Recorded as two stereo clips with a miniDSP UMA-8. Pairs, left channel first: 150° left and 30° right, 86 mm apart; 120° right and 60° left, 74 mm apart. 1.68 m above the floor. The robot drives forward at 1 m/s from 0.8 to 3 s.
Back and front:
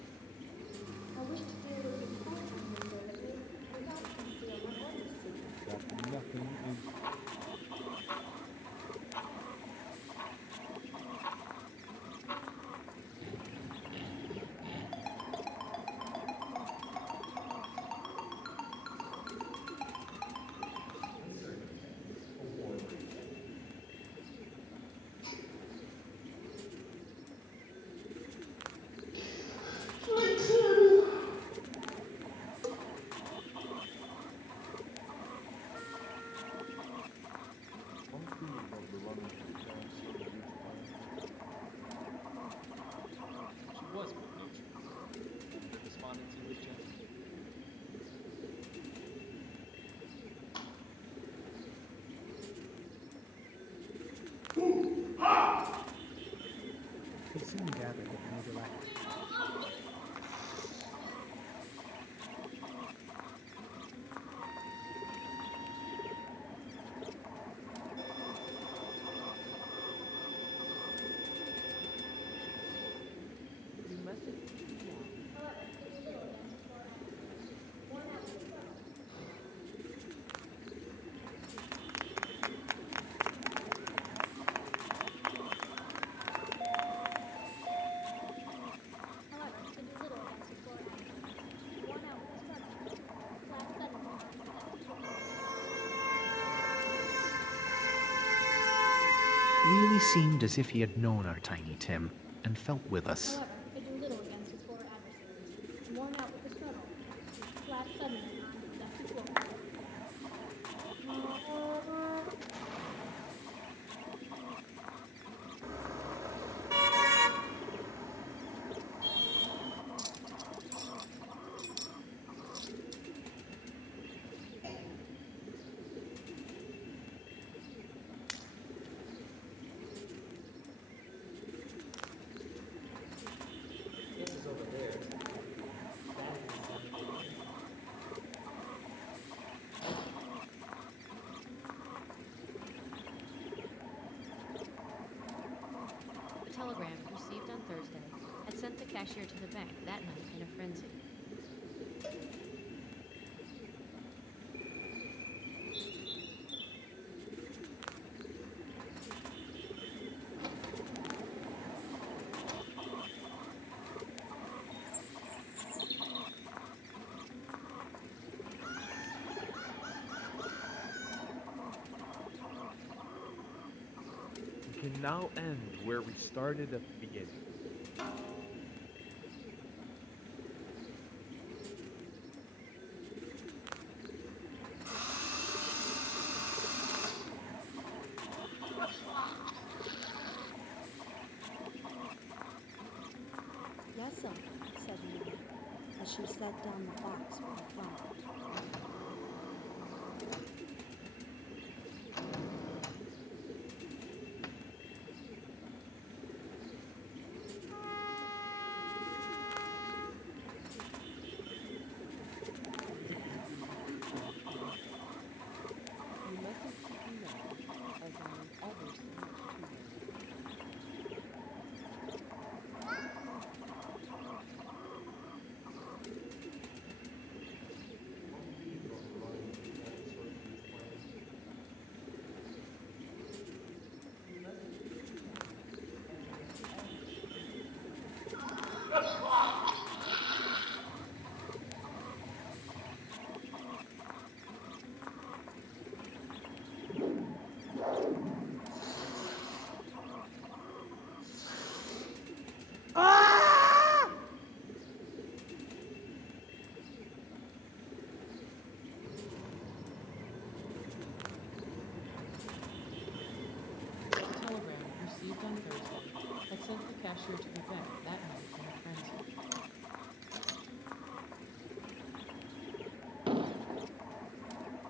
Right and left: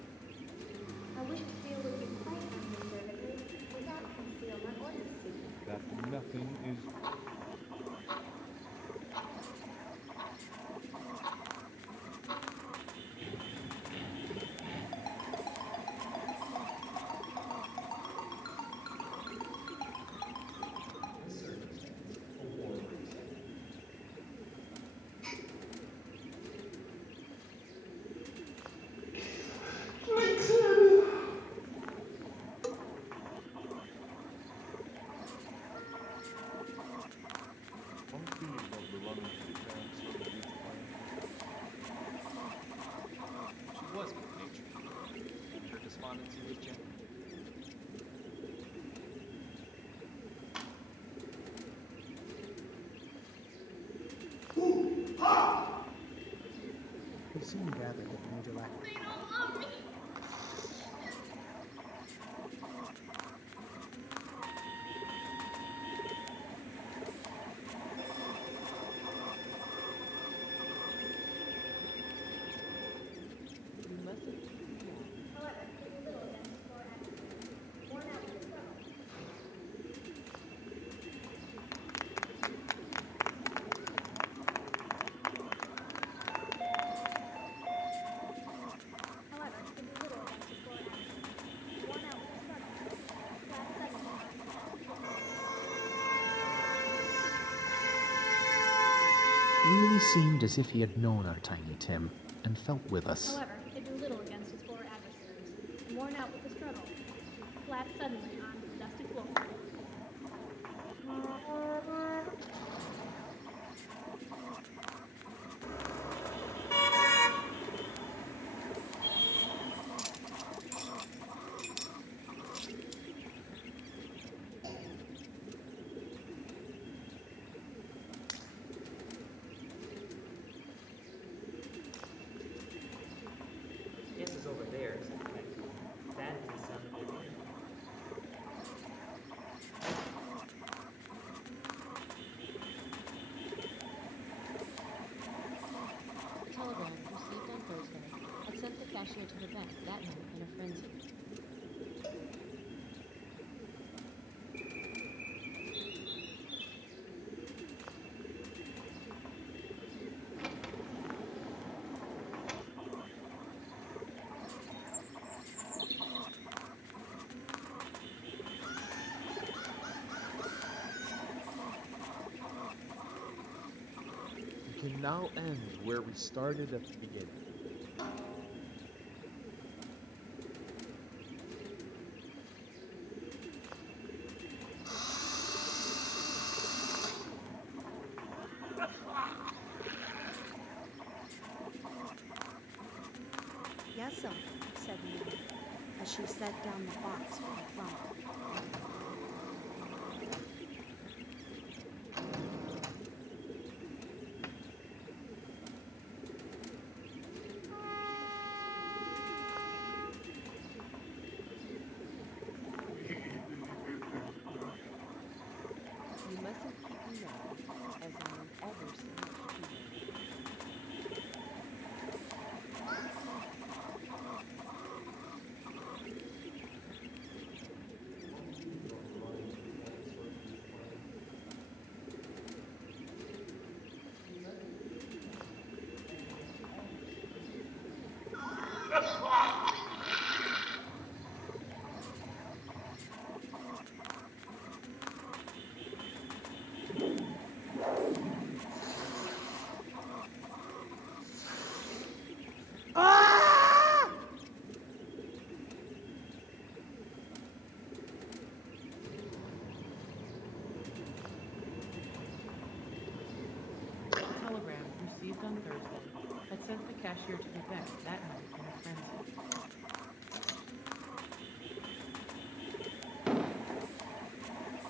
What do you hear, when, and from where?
1.1 s a woman speaking: 165° left, 5 m; by 5.5 s 170° left, 6.5 m
5.6 s a man speaking: 150° left, 0.7 m
7.0 s ticking: 150° right, 1.9 m
13.2 s sawing: 20° right, 8.5 m
14.9 s a ringtone: 130° right, 5 m
21.2 s a man speaking: 140° right, 8 m
25.2 s a gasp: 160° left, 3.5 m
29.1 s a sneeze: straight behind, 6.5 m
32.6 s a bell: 35° right, 1.8 m
35.7 s a trumpet: 125° right, 3 m
38.1 s a man speaking: 140° left, 1.6 m
43.7 s a man speaking: 20° right, 2 m
50.5 s a clap: 140° left, 3 m
54.6 s a shout: 100° right, 1.5 m
57.3 s a man speaking: 90° right, 1.2 m
58.8 s crying: 25° right, 3.5 m
60.1 s a dropped coin: 20° left, 7.5 m
64.3 s a trumpet: straight ahead, 2.5 m
68.0 s a violin: 105° left, 5 m
73.9 s a woman speaking: 105° right, 0.9 m
75.3 s a woman speaking: 60° right, 8.5 m
79.1 s a gunshot: 165° left, 8 m
81.7 s a clap: 80° right, 0.7 m
86.3 s a chime: 10° right, 3 m
89.3 s a woman speaking: 175° right, 1.8 m
95.0 s a car horn: 80° right, 4 m
99.6 s a man speaking: 125° right, 0.5 m
103.3 s a woman speaking: 40° right, 3 m
109.4 s a clap: 95° right, 0.9 m
111.0 s a flute: 65° right, 0.9 m
112.4 s an explosion: 120° right, 1.9 m
115.6 s a car horn: 75° right, 2 m
120.0 s keys jangling: 20° right, 0.9 m
124.6 s a clunk: 35° left, 5.5 m
128.3 s a pop: 125° right, 3.5 m
134.2 s a man speaking: 20° right, 4.5 m
139.8 s a gunshot: 150° left, 1.2 m
146.5 s a woman speaking: 60° left, 1.4 m
152.0 s a cowbell: 130° right, 2.5 m
154.5 s a bird: 130° left, 7 m
160.4 s a sliding door: 20° right, 1.6 m
164.7 s a bird: 105° left, 0.7 m
168.6 s laughter: 155° right, 6.5 m
174.7 s a man speaking: 80° left, 0.6 m
178.0 s a snare drum: 115° right, 4.5 m
184.8 s a drill: 95° right, 8 m
188.4 s a cough: 120° left, 1.3 m
193.9 s a woman speaking: 145° left, 0.7 m
198.5 s a sliding door: 100° left, 1.3 m
204.4 s a cupboard door: 165° right, 1.2 m
207.7 s a trumpet: 100° left, 1.0 m
212.9 s laughter: 55° right, 1.7 m
216.2 s a woman speaking: 25° right, 0.7 m
222.7 s a cat meowing: 110° right, 3 m
228.3 s a man speaking: 125° right, 7 m
234.2 s a woman speaking: 120° right, 9 m
238.3 s a cough: 20° right, 5 m
240.9 s a gunshot: 15° right, 8 m
246.9 s a whoosh: 15° left, 0.9 m
248.7 s tearing paper: 165° right, 9.5 m
252.9 s a scream: 20° left, 1.5 m
259.1 s a splash: 120° right, 5.5 m
264.3 s a woman speaking: 175° left, 2 m
269.5 s a camera shutter: 80° right, 0.9 m
273.3 s an explosion: 20° right, 0.8 m